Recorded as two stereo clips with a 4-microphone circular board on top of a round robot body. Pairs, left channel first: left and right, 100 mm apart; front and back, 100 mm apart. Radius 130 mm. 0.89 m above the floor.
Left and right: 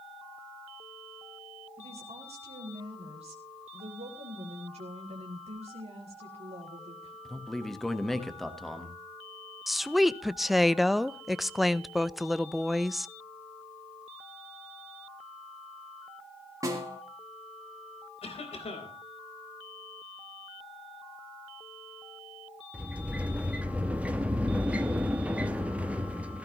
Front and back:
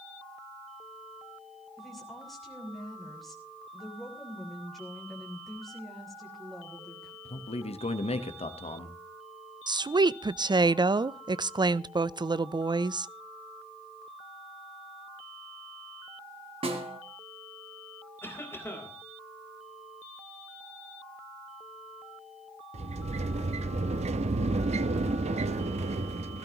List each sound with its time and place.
1.8 s a woman speaking: 90° right, 3 m
7.2 s a man speaking: 5° left, 1.3 m
9.7 s a woman speaking: straight behind, 0.6 m
16.6 s a snare drum: 150° right, 2.0 m
18.2 s a cough: 70° left, 4 m
22.7 s a sliding door: 170° right, 0.8 m